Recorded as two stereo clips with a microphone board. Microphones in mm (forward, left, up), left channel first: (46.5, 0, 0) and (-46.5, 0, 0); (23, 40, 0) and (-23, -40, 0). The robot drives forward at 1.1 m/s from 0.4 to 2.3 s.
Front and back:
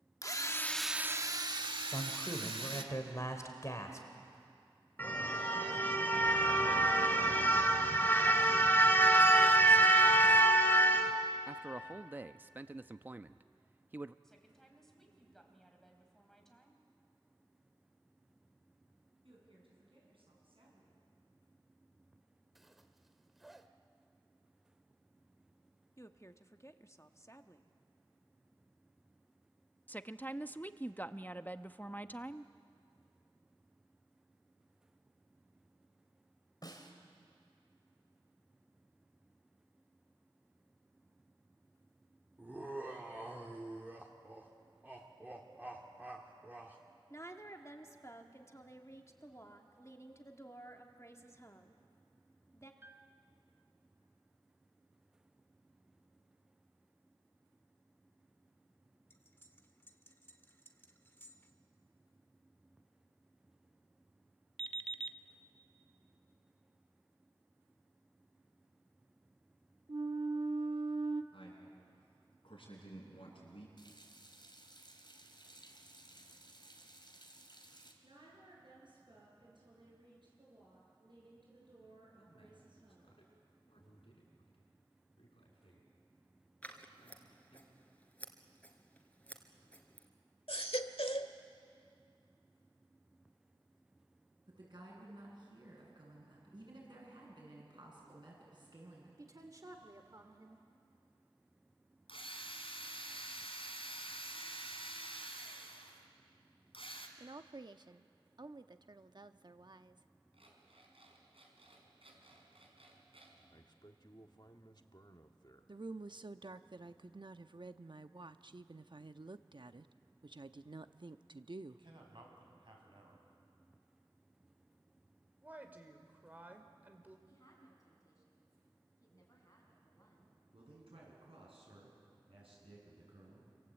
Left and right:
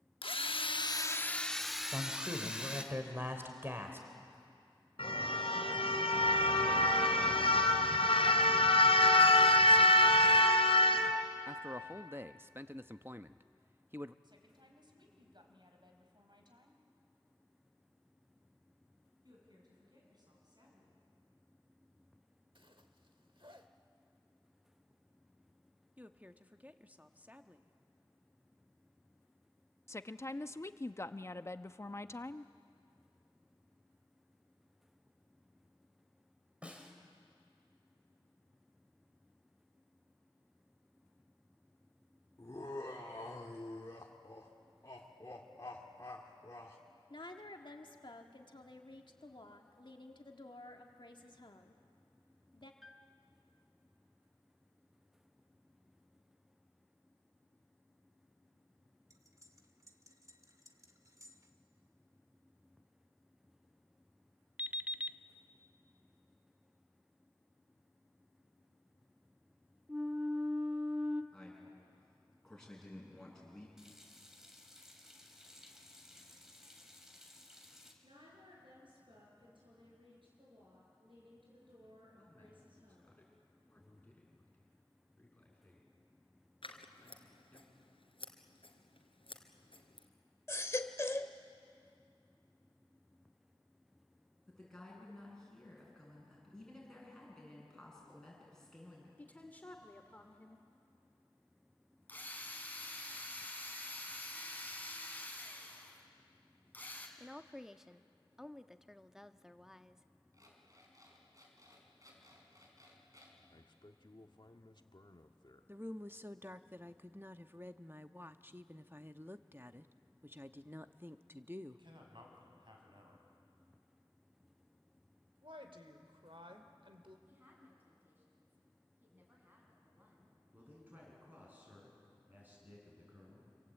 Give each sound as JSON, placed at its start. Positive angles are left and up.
{"t": 0.2, "sound": "a drill", "azimuth_deg": 50, "distance_m": 0.8}
{"t": 1.8, "sound": "a man speaking", "azimuth_deg": -45, "distance_m": 3.0}
{"t": 5.0, "sound": "a car horn", "azimuth_deg": 70, "distance_m": 3.0}
{"t": 11.5, "sound": "a man speaking", "azimuth_deg": -145, "distance_m": 0.6}
{"t": 14.2, "sound": "a woman speaking", "azimuth_deg": -85, "distance_m": 3.5}
{"t": 19.2, "sound": "a woman speaking", "azimuth_deg": -165, "distance_m": 7.5}
{"t": 22.6, "sound": "a zipper", "azimuth_deg": -90, "distance_m": 1.2}
{"t": 26.0, "sound": "a woman speaking", "azimuth_deg": -50, "distance_m": 1.0}
{"t": 29.9, "sound": "a woman speaking", "azimuth_deg": 50, "distance_m": 0.6}
{"t": 36.6, "sound": "a snare drum", "azimuth_deg": -45, "distance_m": 3.0}
{"t": 42.4, "sound": "laughter", "azimuth_deg": 110, "distance_m": 1.8}
{"t": 47.1, "sound": "a woman speaking", "azimuth_deg": 55, "distance_m": 1.8}
{"t": 52.8, "sound": "a piano", "azimuth_deg": 145, "distance_m": 1.2}
{"t": 59.1, "sound": "cutlery clinking", "azimuth_deg": -65, "distance_m": 1.3}
{"t": 64.6, "sound": "an alarm clock", "azimuth_deg": 170, "distance_m": 0.6}
{"t": 69.9, "sound": "a flute", "azimuth_deg": 170, "distance_m": 1.1}
{"t": 71.3, "sound": "a man speaking", "azimuth_deg": -25, "distance_m": 7.5}
{"t": 73.8, "sound": "a running tap", "azimuth_deg": -35, "distance_m": 2.5}
{"t": 78.0, "sound": "a woman speaking", "azimuth_deg": -150, "distance_m": 9.5}
{"t": 82.2, "sound": "a man speaking", "azimuth_deg": -15, "distance_m": 7.0}
{"t": 86.6, "sound": "scissors", "azimuth_deg": 75, "distance_m": 2.0}
{"t": 90.5, "sound": "a baby crying", "azimuth_deg": 0, "distance_m": 1.1}
{"t": 94.5, "sound": "a woman speaking", "azimuth_deg": 145, "distance_m": 8.0}
{"t": 99.2, "sound": "a woman speaking", "azimuth_deg": 130, "distance_m": 1.7}
{"t": 102.1, "sound": "a drill", "azimuth_deg": -10, "distance_m": 3.0}
{"t": 107.2, "sound": "a woman speaking", "azimuth_deg": 155, "distance_m": 0.8}
{"t": 110.3, "sound": "an alarm clock", "azimuth_deg": -175, "distance_m": 4.5}
{"t": 113.5, "sound": "a man speaking", "azimuth_deg": 35, "distance_m": 1.5}
{"t": 115.7, "sound": "a woman speaking", "azimuth_deg": 175, "distance_m": 0.8}
{"t": 121.7, "sound": "a man speaking", "azimuth_deg": -150, "distance_m": 4.5}
{"t": 125.4, "sound": "a woman speaking", "azimuth_deg": -110, "distance_m": 2.5}
{"t": 127.3, "sound": "a woman speaking", "azimuth_deg": -55, "distance_m": 6.0}
{"t": 130.5, "sound": "a man speaking", "azimuth_deg": 170, "distance_m": 9.0}